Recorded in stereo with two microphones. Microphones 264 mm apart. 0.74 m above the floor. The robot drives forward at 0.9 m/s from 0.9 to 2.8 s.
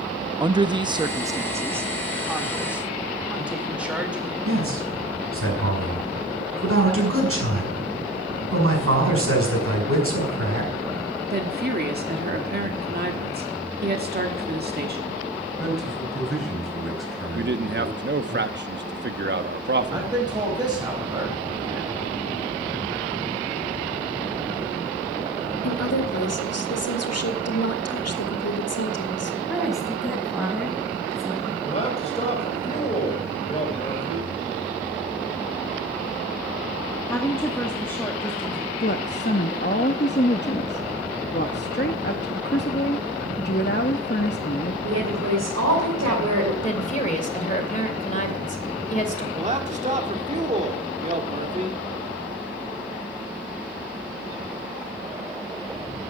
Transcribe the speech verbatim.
Under these circumstances, Congress, I'm taking charge of it. Yes, said Holly, for thou art a good child. But my father says that thy wits are cracked. Then, furious at her apparent connivance, he had started for the station. Plentiful provisions for Rick's kind. We didn't have to know fractions to figure out our profit. I've been told this, however. In other places, the censorship did not touch the completed sentence. Where is the good, Father? We'll have to stop for fuel. Having traversed the short distance, Gluck summoned all his energies, walked straight up to the crucible, drew it out of the furnace, and he had the boys all picked out where it would. Then, furious at her apparent connivance, he had started. We'll have to stop for fuel, yelled Murphy.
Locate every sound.
0.4 s a man speaking: 15° right (ahead or behind), 0.6 m; by 4.3 s 5° right (ahead or behind), 2 m
4.5 s a man speaking: 55° right (ahead or behind), 6 m
11.3 s a woman speaking: 35° right (ahead or behind), 1.5 m
15.6 s a man speaking: centre (ahead or behind), 5.5 m
17.4 s a man speaking: 40° right (ahead or behind), 1.0 m
19.9 s a man speaking: 15° right (ahead or behind), 4.5 m
25.6 s a woman speaking: 65° left (ahead or behind), 1.9 m
29.5 s a woman speaking: centre (ahead or behind), 5 m
31.6 s a man speaking: 25° left (ahead or behind), 3.5 m
37.1 s a woman speaking: 10° left (ahead or behind), 1.4 m
38.8 s a woman speaking: 40° left (ahead or behind), 0.8 m
44.8 s a woman speaking: 70° right (ahead or behind), 3.5 m
46.6 s a woman speaking: 30° left (ahead or behind), 3 m
49.3 s a man speaking: 25° right (ahead or behind), 2.0 m